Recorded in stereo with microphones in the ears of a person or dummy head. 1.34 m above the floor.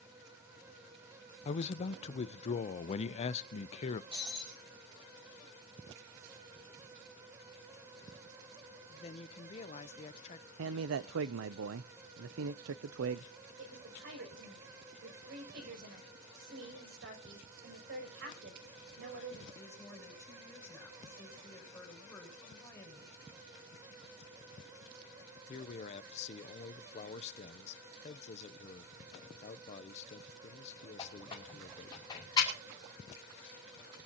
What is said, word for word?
I was about to withdraw when he asked me carefully. Then you can realize the extract. Hand me that twig, my boy. And the phoenix took the twig. It's a pirate twig with three figures in it. Smee and Starkey, and the third captain. No one is. It was more than two years now since we have heard words from Ryan. Here we are apt to see only the flower stems, heads as it were, without bodies stretched promiscuously into the orbit.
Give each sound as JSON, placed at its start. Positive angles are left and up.
{"t": 1.4, "sound": "a man speaking", "side_deg": 40, "distance_m": 0.7}
{"t": 4.1, "sound": "breaking glass", "side_deg": -30, "distance_m": 6.5}
{"t": 8.9, "sound": "a woman speaking", "side_deg": 35, "distance_m": 0.8}
{"t": 10.6, "sound": "a man speaking", "side_deg": -80, "distance_m": 0.6}
{"t": 13.6, "sound": "a woman speaking", "side_deg": -65, "distance_m": 6.5}
{"t": 19.6, "sound": "a woman speaking", "side_deg": 15, "distance_m": 8.5}
{"t": 25.5, "sound": "a man speaking", "side_deg": 40, "distance_m": 0.7}
{"t": 31.0, "sound": "a squeak", "side_deg": 25, "distance_m": 5.5}